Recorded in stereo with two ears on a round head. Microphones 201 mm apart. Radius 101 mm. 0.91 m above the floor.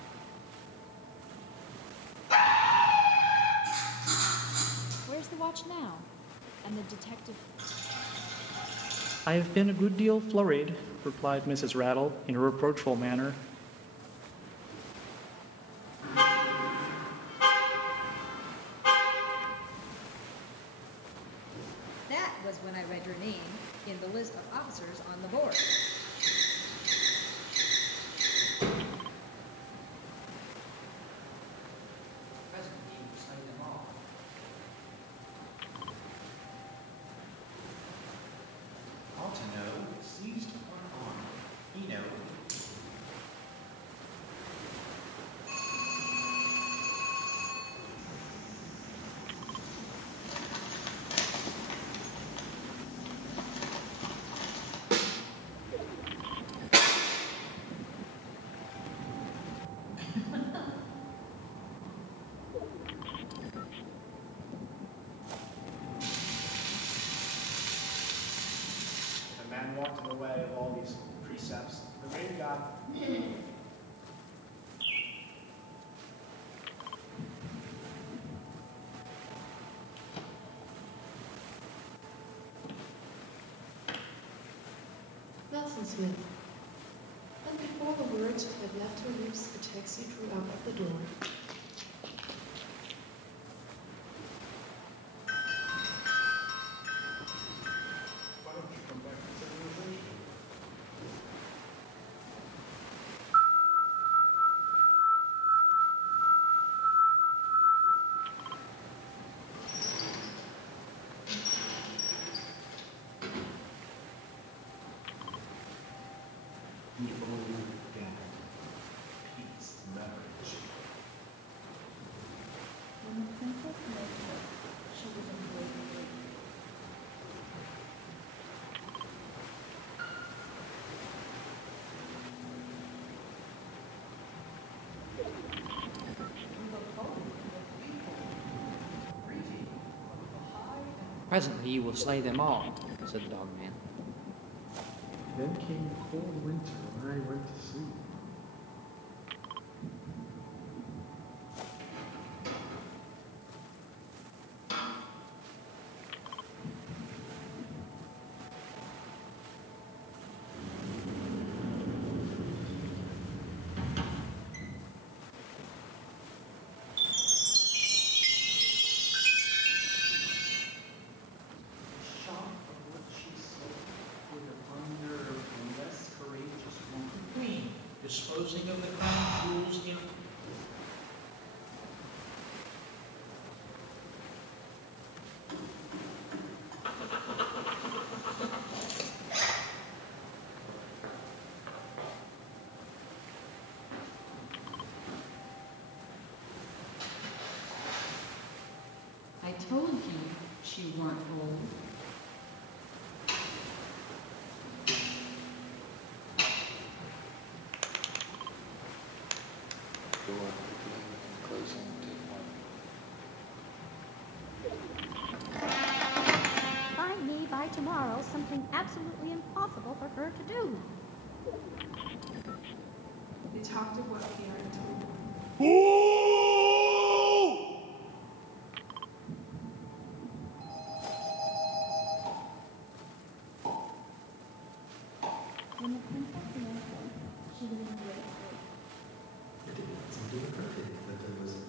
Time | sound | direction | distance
2.3 | a scream | 30° left (ahead or behind) | 4 m
3.6 | writing | 45° right (ahead or behind) | 4 m
5.1 | a woman speaking | 25° left (ahead or behind) | 0.5 m
7.6 | dripping | 30° right (ahead or behind) | 3 m
9.3 | a man speaking | centre (ahead or behind) | 0.7 m
16.0 | a car horn | 60° left (ahead or behind) | 4 m
22.1 | a woman speaking | 45° left (ahead or behind) | 1.0 m
25.5 | an alarm | 65° right (ahead or behind) | 4.5 m
28.6 | a door slam | 20° right (ahead or behind) | 3 m
32.5 | a man speaking | 40° right (ahead or behind) | 6.5 m
39.2 | a man speaking | 30° right (ahead or behind) | 4.5 m
42.5 | a dropped coin | 55° right (ahead or behind) | 3 m
45.5 | a phone ringing | 10° right (ahead or behind) | 4.5 m
48.0 | crumpling | 25° left (ahead or behind) | 1.6 m
54.9 | a snare drum | 45° right (ahead or behind) | 1.2 m
56.7 | breaking glass | 35° right (ahead or behind) | 6.5 m
60.0 | a giggle | 10° right (ahead or behind) | 4.5 m
66.0 | frying | 85° right | 2.5 m
69.3 | a man speaking | centre (ahead or behind) | 6 m
72.9 | laughter | 65° right (ahead or behind) | 6 m
74.8 | a bird | 15° right (ahead or behind) | 1.0 m
80.0 | a drawer | 30° left (ahead or behind) | 1.8 m
85.5 | a woman speaking | 35° right (ahead or behind) | 2.5 m
91.2 | running footsteps | 5° left (ahead or behind) | 2 m
95.3 | a doorbell | 65° left (ahead or behind) | 2.5 m
98.5 | a man speaking | 15° left (ahead or behind) | 4.5 m
103.3 | a siren | 65° right (ahead or behind) | 2 m
109.5 | dishes clattering | 55° left (ahead or behind) | 2 m
113.2 | a thud | 40° right (ahead or behind) | 2.5 m
117.0 | a man speaking | 40° right (ahead or behind) | 4 m
123.0 | a woman speaking | 25° right (ahead or behind) | 1.9 m
130.0 | a piano | 85° right | 6.5 m
136.6 | a woman speaking | 15° right (ahead or behind) | 5 m
141.3 | a man speaking | 30° right (ahead or behind) | 0.7 m
145.3 | a man speaking | 5° right (ahead or behind) | 1.6 m
151.8 | a rattle | 65° right (ahead or behind) | 5.5 m
154.7 | a snare drum | 35° left (ahead or behind) | 7 m
160.5 | a sliding door | 30° right (ahead or behind) | 1.8 m
167.0 | a chime | 20° right (ahead or behind) | 1.9 m
171.9 | a woman speaking | 15° right (ahead or behind) | 6 m
177.1 | a man speaking | 70° right (ahead or behind) | 4.5 m
179.0 | breathing | 80° right | 7 m
185.5 | keys jangling | 80° right | 4.5 m
186.8 | breathing | 25° left (ahead or behind) | 1.0 m
189.3 | a zipper | 30° right (ahead or behind) | 7 m
190.7 | footsteps | 55° right (ahead or behind) | 3 m
197.0 | a splash | 20° right (ahead or behind) | 8.5 m
199.4 | a woman speaking | 65° left (ahead or behind) | 1.7 m
203.3 | a pop | 25° left (ahead or behind) | 3.5 m
207.7 | tapping | 25° right (ahead or behind) | 0.8 m
210.3 | a microwave | 5° right (ahead or behind) | 1.0 m
215.6 | a trumpet | 10° left (ahead or behind) | 7.5 m
217.0 | a woman speaking | 10° left (ahead or behind) | 0.6 m
223.5 | a woman speaking | 80° right | 4 m
225.6 | a scream | 20° right (ahead or behind) | 0.5 m
230.6 | a phone ringing | 35° right (ahead or behind) | 4.5 m
232.2 | a pop | 40° right (ahead or behind) | 7 m
235.8 | a woman speaking | 15° right (ahead or behind) | 1.5 m
239.7 | a man speaking | 25° left (ahead or behind) | 7.5 m